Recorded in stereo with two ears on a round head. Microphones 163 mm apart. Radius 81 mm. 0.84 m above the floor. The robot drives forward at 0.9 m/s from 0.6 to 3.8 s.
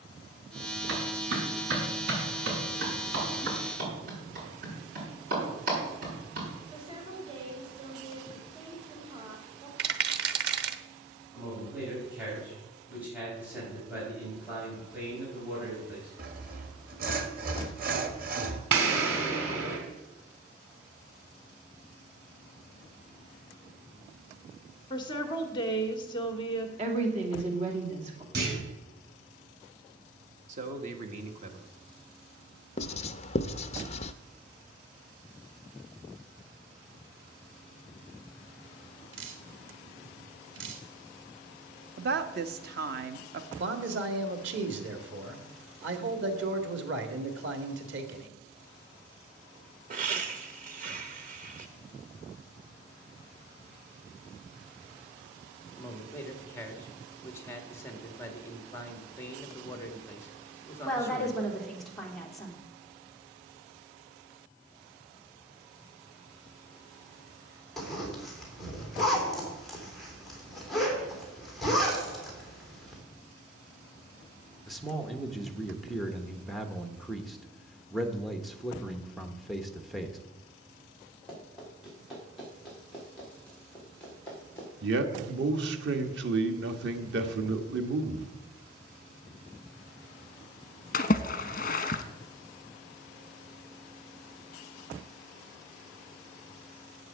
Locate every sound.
0.9 s a clap: 75° right (ahead or behind), 6 m; by 6.5 s 55° right (ahead or behind), 7.5 m
6.7 s a woman speaking: 30° right (ahead or behind), 2.5 m
9.8 s a rattle: 60° right (ahead or behind), 1.0 m
11.3 s a man speaking: 10° right (ahead or behind), 5 m
16.2 s sawing: 50° right (ahead or behind), 1.4 m
18.7 s an explosion: 90° right, 3.5 m
24.9 s a woman speaking: 25° left (ahead or behind), 1.7 m
26.8 s a woman speaking: 40° right (ahead or behind), 2 m
28.3 s a clunk: 55° right (ahead or behind), 7 m
30.5 s a man speaking: 45° right (ahead or behind), 1.5 m
32.8 s writing: 35° left (ahead or behind), 0.5 m
39.1 s dripping: 75° right (ahead or behind), 1.9 m
42.0 s a woman speaking: 60° right (ahead or behind), 1.0 m
43.6 s a man speaking: 70° right (ahead or behind), 1.7 m
49.9 s laughter: 45° right (ahead or behind), 0.6 m
55.8 s a man speaking: 15° left (ahead or behind), 1.8 m
60.9 s a woman speaking: centre (ahead or behind), 2.5 m
67.8 s a zipper: centre (ahead or behind), 3.5 m
74.7 s a man speaking: centre (ahead or behind), 1.1 m
81.3 s running footsteps: centre (ahead or behind), 6 m; by 84.7 s 10° left (ahead or behind), 5 m
84.8 s a man speaking: 70° right (ahead or behind), 1.4 m
90.9 s a splash: 45° left (ahead or behind), 0.9 m